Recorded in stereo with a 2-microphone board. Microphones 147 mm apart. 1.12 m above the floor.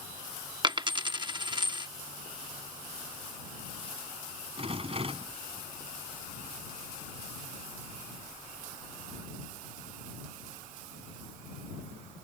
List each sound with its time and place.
0.6 s a dropped coin: 30° right (ahead or behind)
4.6 s a rattle: 40° right (ahead or behind)